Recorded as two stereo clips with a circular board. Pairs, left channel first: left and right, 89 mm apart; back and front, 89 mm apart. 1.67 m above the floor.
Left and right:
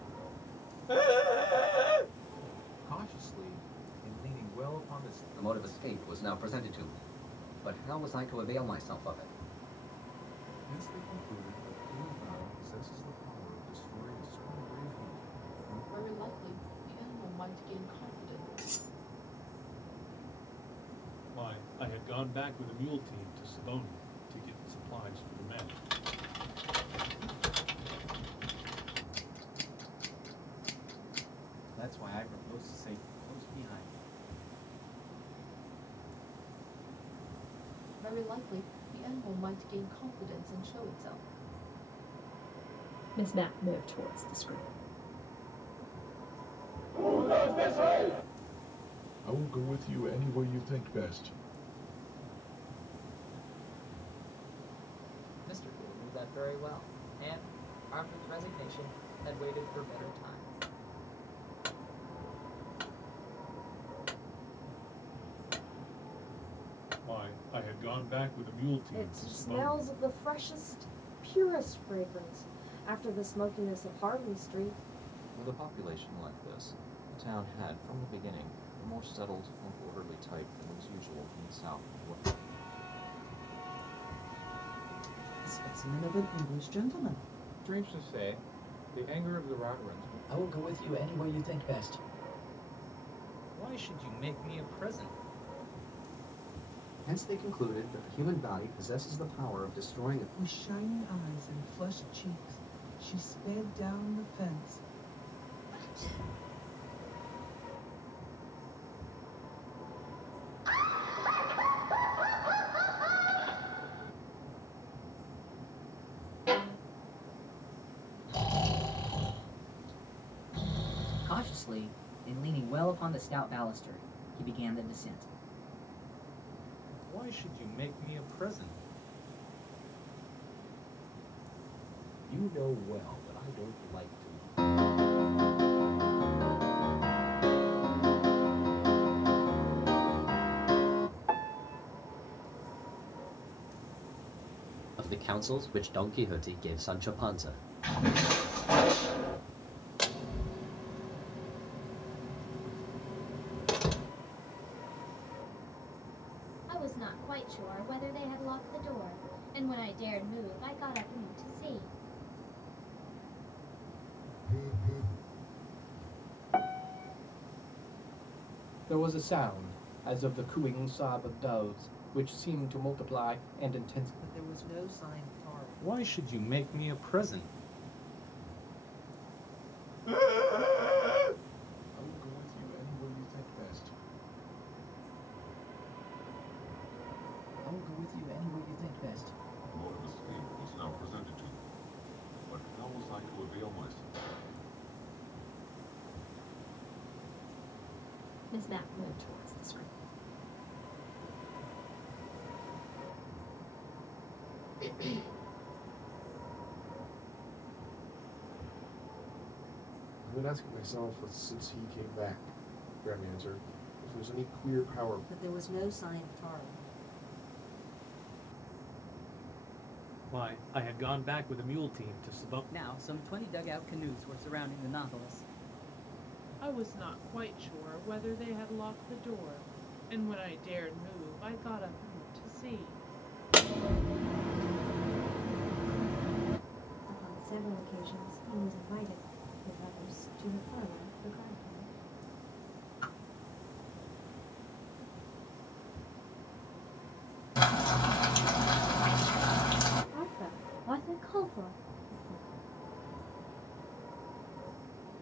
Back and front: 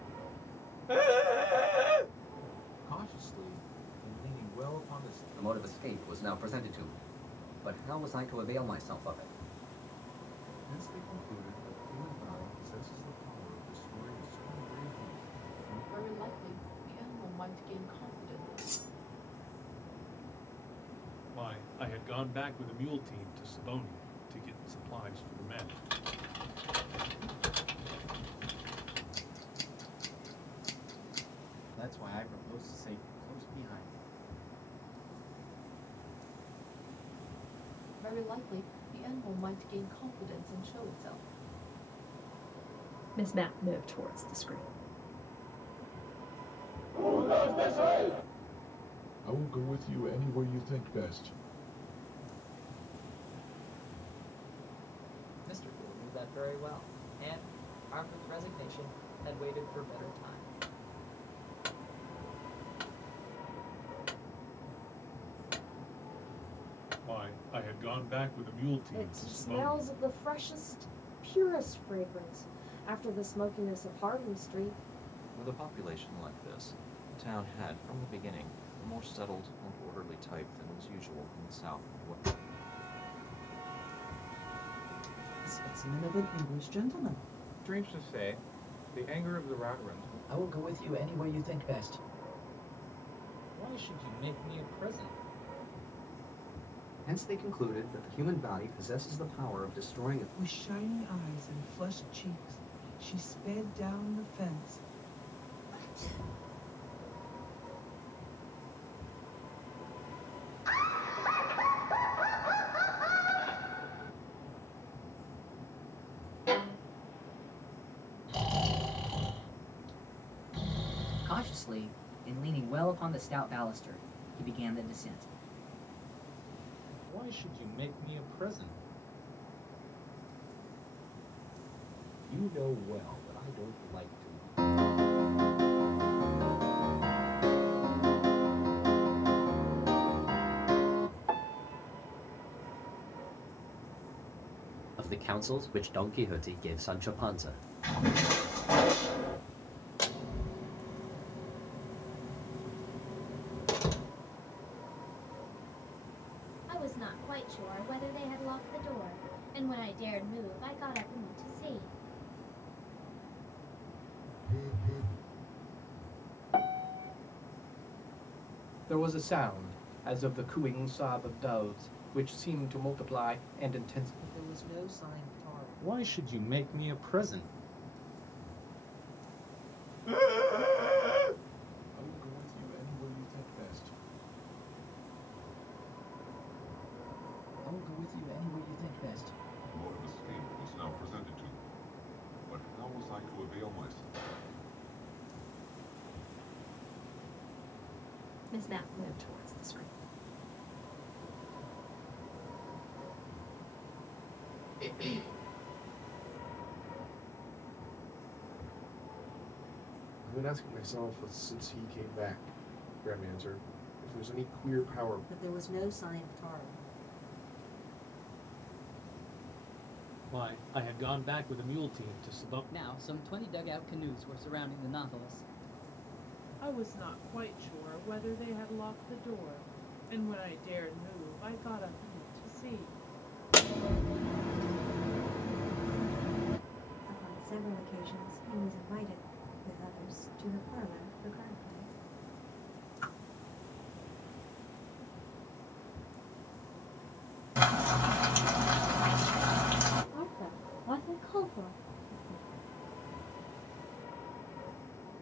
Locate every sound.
0.9 s a scream: 70° left, 1.1 m
2.9 s a man speaking: 160° left, 0.8 m
5.4 s a man speaking: 50° left, 1.0 m
10.7 s a man speaking: 60° left, 1.3 m
15.9 s a woman speaking: 110° left, 1.3 m
18.6 s cutlery clinking: 40° right, 1.2 m
21.3 s a man speaking: 95° left, 0.6 m
25.6 s typing on a keyboard: 15° right, 1.5 m
29.1 s scissors: 150° left, 0.6 m
31.8 s a man speaking: 135° left, 1.2 m
38.0 s a woman speaking: 120° right, 1.0 m
43.2 s a woman speaking: 100° left, 0.8 m
46.9 s a shout: 40° right, 0.5 m
49.2 s a man speaking: 155° left, 0.8 m
55.5 s a man speaking: 130° left, 1.0 m
60.6 s a clunk: 45° right, 1.3 m
67.0 s a man speaking: 100° left, 1.3 m
68.9 s a woman speaking: 135° left, 0.8 m
75.3 s a man speaking: 95° right, 0.6 m
82.2 s an alarm: 55° left, 1.4 m
85.4 s a woman speaking: 45° left, 1.0 m
87.7 s a man speaking: 105° right, 0.6 m
90.3 s a man speaking: 65° left, 1.2 m
93.5 s a man speaking: 5° left, 0.7 m
97.1 s a man speaking: 110° left, 1.1 m
100.4 s a woman speaking: 100° left, 1.2 m
105.7 s a sneeze: 125° right, 0.9 m
110.7 s laughter: 125° right, 0.6 m
116.5 s a violin: 150° right, 1.5 m
118.3 s snoring: 85° left, 1.9 m
121.2 s a man speaking: 85° left, 1.2 m
127.1 s a man speaking: 35° left, 0.7 m
132.3 s a man speaking: 60° left, 0.9 m
134.6 s a piano: 50° left, 0.6 m
141.3 s a piano: 40° right, 0.6 m
145.0 s a man speaking: 55° right, 0.6 m
147.8 s a splash: 155° left, 1.4 m
150.0 s a door slam: 170° left, 1.0 m
156.7 s a woman speaking: 125° left, 1.4 m
160.9 s a finger snap: 55° left, 1.5 m
164.4 s a phone buzzing: 140° left, 1.2 m
166.5 s a piano: 155° left, 0.5 m
168.9 s a man speaking: 100° left, 1.0 m
174.2 s a woman speaking: 25° left, 0.8 m
175.8 s a man speaking: 40° left, 0.6 m
180.1 s a scream: 125° left, 1.4 m
181.9 s a man speaking: 50° left, 1.0 m
187.6 s a man speaking: 140° right, 1.2 m
189.7 s a man speaking: 80° left, 1.2 m
194.1 s a gunshot: 110° left, 1.2 m
198.5 s a woman speaking: 100° left, 1.3 m
204.8 s a cough: 100° left, 0.5 m
210.2 s a man speaking: 105° left, 1.1 m
215.3 s a woman speaking: 130° left, 1.2 m
220.3 s a man speaking: 30° right, 0.6 m
222.7 s a man speaking: 150° left, 0.5 m
226.6 s a woman speaking: 165° right, 0.6 m
233.5 s a door slam: 145° right, 0.8 m
237.1 s a woman speaking: 70° left, 1.4 m
243.0 s a whoosh: 120° left, 0.5 m
247.6 s frying: 60° left, 1.3 m
250.1 s a woman speaking: 165° right, 0.6 m